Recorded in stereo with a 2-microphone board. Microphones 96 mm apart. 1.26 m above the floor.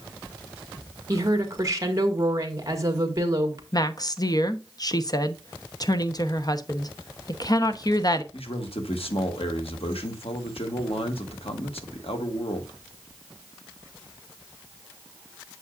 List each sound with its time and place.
1.1 s a woman speaking: 35° right (ahead or behind), 1.7 m
3.7 s a woman speaking: 45° left (ahead or behind), 0.9 m
8.3 s a man speaking: 85° left, 1.7 m